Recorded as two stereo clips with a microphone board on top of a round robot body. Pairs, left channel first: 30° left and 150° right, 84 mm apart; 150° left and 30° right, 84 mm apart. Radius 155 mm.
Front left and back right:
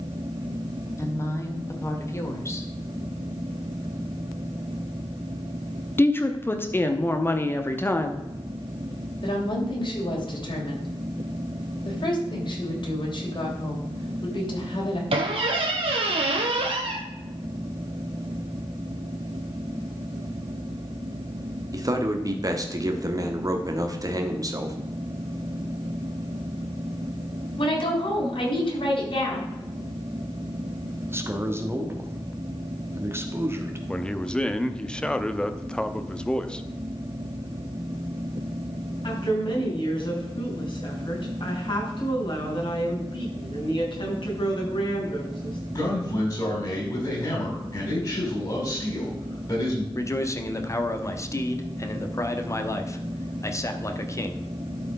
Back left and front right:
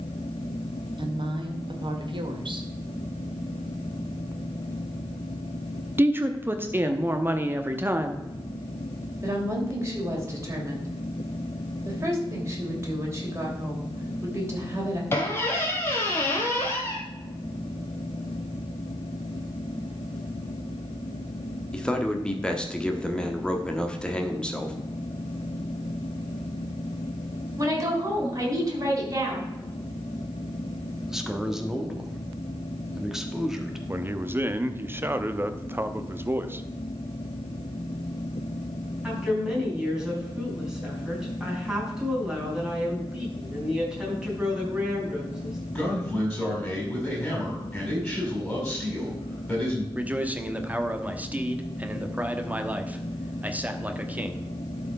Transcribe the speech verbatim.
and mine a part of yours. Dietrich puts in more money every time. But on one thing she was determined. The first thing she would do when she got home would be to have it out. He thought it would be best to give the man rope enough to hang himself. When I go home, I need to write it down. The scar is an old one, an exposure. When he was in, he shouted at the top of his voice. After many years of fruitless effort, I have to allow that I am beaten in the attempt to grow the grand roses. Gunflints are made with a hammer and a chisel of steel. That is, rejoicing in the power of my steed and in the pride of my life, I sat like a king.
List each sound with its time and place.
1.0 s a woman speaking: 25° right, 1.9 m
6.0 s a woman speaking: straight ahead, 1.0 m
9.2 s a woman speaking: 25° left, 3.5 m
15.1 s a squeak: 145° right, 0.9 m
21.7 s a man speaking: 135° right, 1.2 m
27.6 s a woman speaking: 25° left, 3.5 m
31.1 s a man speaking: 110° right, 1.6 m
33.9 s a man speaking: 35° right, 0.8 m
39.0 s a woman speaking: 50° left, 4.5 m
45.7 s a man speaking: 70° left, 5 m
50.0 s a man speaking: 30° left, 1.3 m